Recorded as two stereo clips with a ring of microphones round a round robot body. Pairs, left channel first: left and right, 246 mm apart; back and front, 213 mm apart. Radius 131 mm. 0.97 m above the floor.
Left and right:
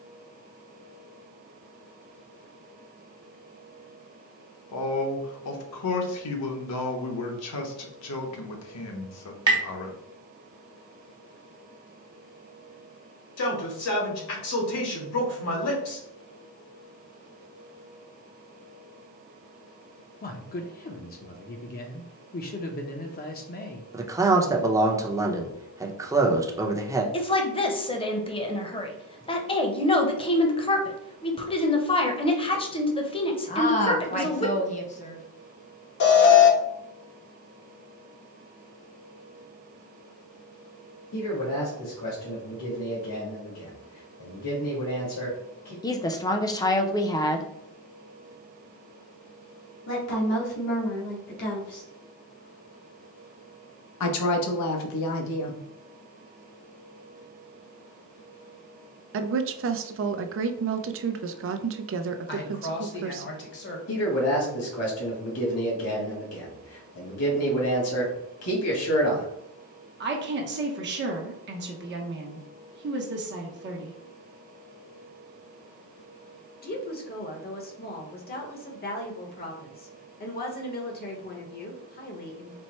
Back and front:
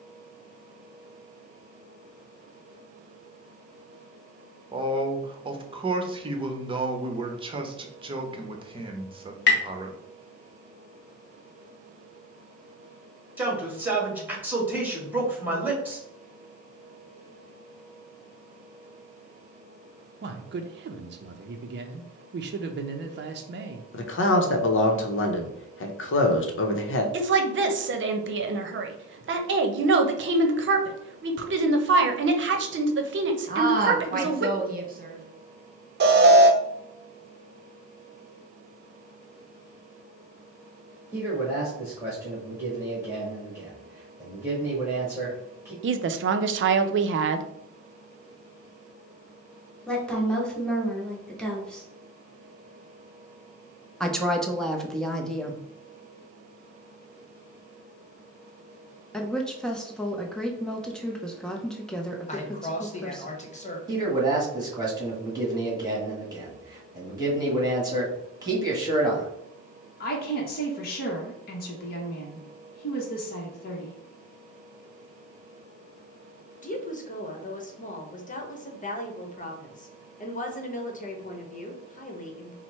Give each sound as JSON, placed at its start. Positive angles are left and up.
{"t": 4.7, "sound": "a man speaking", "azimuth_deg": 65, "distance_m": 1.0}
{"t": 9.5, "sound": "tapping", "azimuth_deg": -160, "distance_m": 0.7}
{"t": 13.4, "sound": "a man speaking", "azimuth_deg": 80, "distance_m": 2.0}
{"t": 20.2, "sound": "a man speaking", "azimuth_deg": 35, "distance_m": 0.6}
{"t": 23.9, "sound": "a man speaking", "azimuth_deg": -165, "distance_m": 0.7}
{"t": 27.1, "sound": "a woman speaking", "azimuth_deg": 25, "distance_m": 0.8}
{"t": 33.5, "sound": "a woman speaking", "azimuth_deg": 35, "distance_m": 1.2}
{"t": 36.0, "sound": "an alarm", "azimuth_deg": 45, "distance_m": 0.7}
{"t": 41.1, "sound": "a man speaking", "azimuth_deg": 80, "distance_m": 1.8}
{"t": 45.8, "sound": "a woman speaking", "azimuth_deg": 15, "distance_m": 0.6}
{"t": 49.9, "sound": "a woman speaking", "azimuth_deg": 95, "distance_m": 1.8}
{"t": 54.0, "sound": "a woman speaking", "azimuth_deg": 90, "distance_m": 0.8}
{"t": 59.1, "sound": "a woman speaking", "azimuth_deg": -95, "distance_m": 0.5}
{"t": 62.3, "sound": "a man speaking", "azimuth_deg": 125, "distance_m": 1.3}
{"t": 63.9, "sound": "a man speaking", "azimuth_deg": 70, "distance_m": 1.9}
{"t": 70.0, "sound": "a woman speaking", "azimuth_deg": -135, "distance_m": 0.8}
{"t": 76.6, "sound": "a woman speaking", "azimuth_deg": 135, "distance_m": 1.1}